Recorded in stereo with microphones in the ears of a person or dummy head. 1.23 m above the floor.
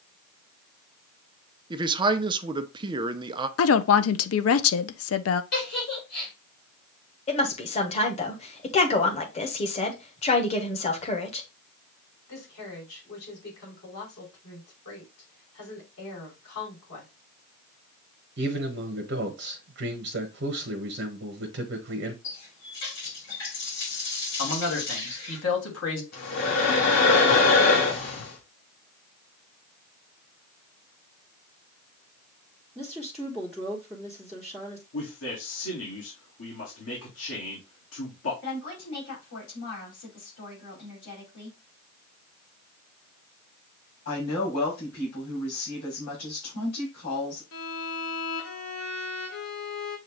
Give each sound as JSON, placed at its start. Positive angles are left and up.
{"t": 1.7, "sound": "a man speaking", "side_deg": -30, "distance_m": 0.6}
{"t": 3.6, "sound": "a woman speaking", "side_deg": 70, "distance_m": 0.5}
{"t": 5.5, "sound": "a giggle", "side_deg": 65, "distance_m": 4.0}
{"t": 7.3, "sound": "a woman speaking", "side_deg": 30, "distance_m": 1.0}
{"t": 12.3, "sound": "a woman speaking", "side_deg": 75, "distance_m": 3.5}
{"t": 18.4, "sound": "a man speaking", "side_deg": -65, "distance_m": 1.1}
{"t": 22.2, "sound": "a running tap", "side_deg": 65, "distance_m": 2.5}
{"t": 24.4, "sound": "a man speaking", "side_deg": 80, "distance_m": 2.5}
{"t": 26.1, "sound": "breathing", "side_deg": 50, "distance_m": 1.1}
{"t": 32.8, "sound": "a woman speaking", "side_deg": 0, "distance_m": 1.2}
{"t": 34.9, "sound": "a man speaking", "side_deg": 75, "distance_m": 1.9}
{"t": 38.4, "sound": "a woman speaking", "side_deg": 60, "distance_m": 3.0}
{"t": 44.0, "sound": "a woman speaking", "side_deg": 60, "distance_m": 3.0}
{"t": 47.5, "sound": "a violin", "side_deg": 65, "distance_m": 1.1}